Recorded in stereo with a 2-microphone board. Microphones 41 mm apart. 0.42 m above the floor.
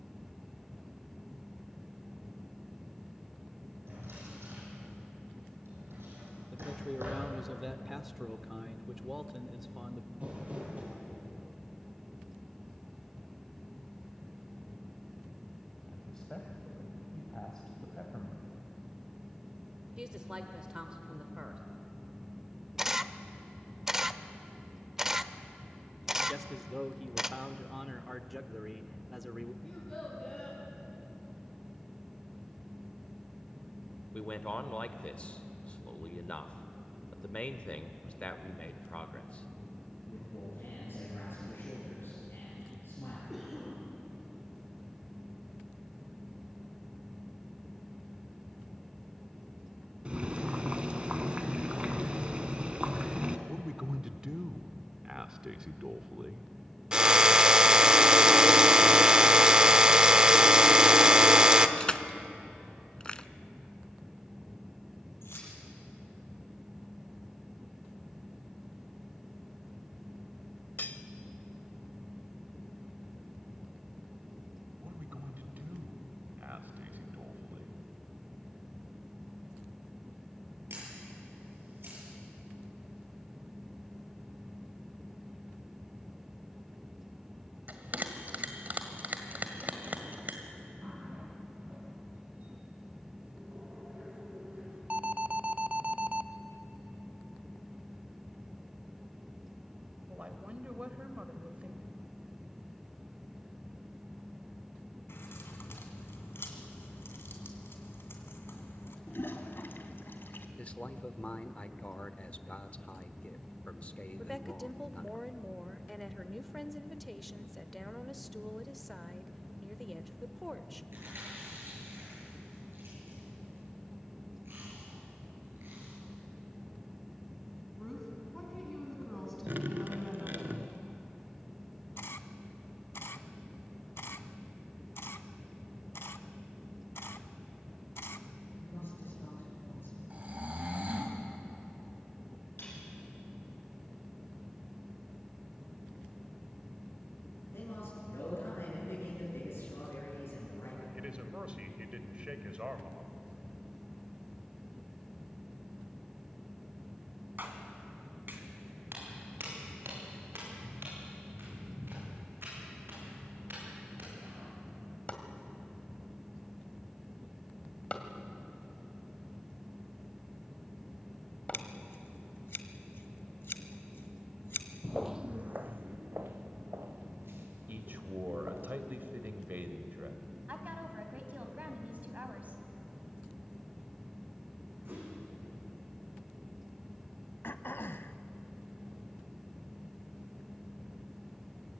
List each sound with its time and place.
3.9 s a drawer: 75° right (ahead or behind), 9 m
6.5 s a man speaking: 5° right (ahead or behind), 0.7 m
10.2 s crumpling: 35° right (ahead or behind), 7.5 m
15.9 s a man speaking: 15° left (ahead or behind), 2 m
20.0 s a woman speaking: 25° right (ahead or behind), 1.4 m
22.8 s a camera shutter: 10° right (ahead or behind), 0.6 m
26.3 s a man speaking: centre (ahead or behind), 0.8 m
29.6 s a child speaking: 20° left (ahead or behind), 3.5 m
34.1 s a man speaking: 30° left (ahead or behind), 1.0 m
40.1 s a man speaking: 60° left (ahead or behind), 7.5 m
43.3 s a cough: 10° right (ahead or behind), 8 m
50.0 s boiling: 30° right (ahead or behind), 1.5 m
53.5 s a man speaking: 20° right (ahead or behind), 0.7 m
56.9 s a drill: 20° right (ahead or behind), 0.9 m
61.8 s crushing: 25° left (ahead or behind), 0.7 m
65.2 s keys jangling: 85° left, 7 m
70.8 s cutlery clinking: 50° left (ahead or behind), 1.0 m
74.8 s a man speaking: 50° right (ahead or behind), 2 m
80.7 s a camera shutter: 70° right (ahead or behind), 8 m
87.7 s a bell: 45° right (ahead or behind), 2.0 m
90.8 s a running tap: 55° right (ahead or behind), 9 m
94.9 s an alarm: 40° right (ahead or behind), 0.8 m
100.1 s a woman speaking: 35° right (ahead or behind), 1.7 m
105.1 s keys jangling: 75° left (ahead or behind), 2.5 m
109.1 s a toilet flushing: 65° left (ahead or behind), 1.7 m
110.6 s a man speaking: 30° left (ahead or behind), 0.9 m
114.2 s a woman speaking: centre (ahead or behind), 1.0 m
120.9 s chewing: 70° right (ahead or behind), 9.5 m
127.8 s a woman speaking: 5° left (ahead or behind), 3.5 m
129.5 s dripping: 50° right (ahead or behind), 1.4 m
132.0 s a camera shutter: 80° left, 1.0 m
138.6 s a woman speaking: 60° left (ahead or behind), 6.5 m
140.1 s snoring: 40° right (ahead or behind), 3 m
142.6 s a snare drum: 75° left (ahead or behind), 7.5 m
147.5 s a man speaking: 75° left (ahead or behind), 7.5 m
150.9 s a man speaking: 30° right (ahead or behind), 1.6 m
157.4 s a clap: 55° right (ahead or behind), 2.5 m
158.9 s footsteps: 65° right (ahead or behind), 9.5 m; by 164.4 s 60° right (ahead or behind), 12.5 m
165.1 s chopping: 35° left (ahead or behind), 2 m
171.5 s scissors: 70° left (ahead or behind), 1.0 m
174.8 s footsteps: 20° left (ahead or behind), 0.5 m; by 178.7 s 70° right (ahead or behind), 5 m
177.7 s a man speaking: 50° right (ahead or behind), 1.6 m
180.5 s a woman speaking: 40° right (ahead or behind), 2.5 m
184.8 s a whoosh: 60° right (ahead or behind), 10 m
187.4 s throat clearing: 65° left (ahead or behind), 0.8 m